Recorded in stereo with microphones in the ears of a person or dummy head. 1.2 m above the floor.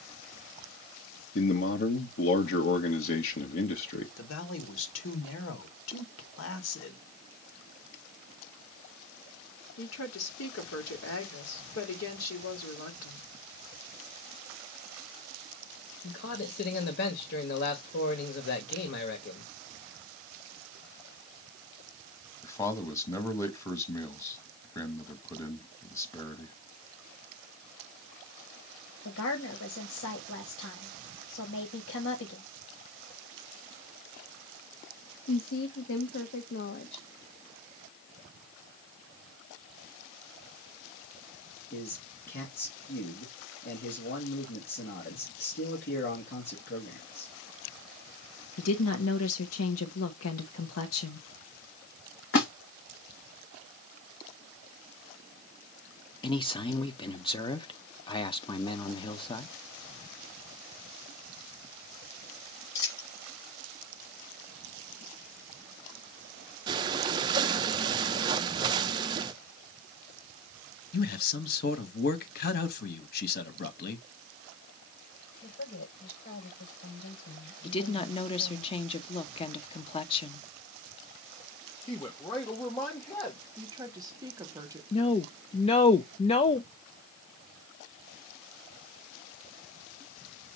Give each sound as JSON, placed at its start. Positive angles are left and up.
{"t": 1.4, "sound": "a man speaking", "side_deg": 60, "distance_m": 1.1}
{"t": 4.2, "sound": "a man speaking", "side_deg": 85, "distance_m": 1.9}
{"t": 9.8, "sound": "a woman speaking", "side_deg": 80, "distance_m": 2.5}
{"t": 16.0, "sound": "a man speaking", "side_deg": 70, "distance_m": 1.6}
{"t": 22.4, "sound": "a man speaking", "side_deg": 15, "distance_m": 1.3}
{"t": 29.1, "sound": "a woman speaking", "side_deg": 80, "distance_m": 2.5}
{"t": 35.3, "sound": "a woman speaking", "side_deg": 70, "distance_m": 0.8}
{"t": 41.7, "sound": "a man speaking", "side_deg": 55, "distance_m": 3.5}
{"t": 48.6, "sound": "a woman speaking", "side_deg": 85, "distance_m": 1.0}
{"t": 52.3, "sound": "a splash", "side_deg": 60, "distance_m": 2.0}
{"t": 56.2, "sound": "a man speaking", "side_deg": 25, "distance_m": 1.0}
{"t": 62.8, "sound": "a dropped coin", "side_deg": 70, "distance_m": 4.5}
{"t": 66.7, "sound": "breathing", "side_deg": -25, "distance_m": 0.5}
{"t": 70.9, "sound": "a man speaking", "side_deg": 55, "distance_m": 1.6}
{"t": 75.4, "sound": "a woman speaking", "side_deg": 70, "distance_m": 6.0}
{"t": 77.6, "sound": "a woman speaking", "side_deg": 35, "distance_m": 0.9}
{"t": 81.9, "sound": "a man speaking", "side_deg": 20, "distance_m": 1.3}
{"t": 83.6, "sound": "a woman speaking", "side_deg": -20, "distance_m": 1.2}
{"t": 84.9, "sound": "a woman speaking", "side_deg": 30, "distance_m": 0.6}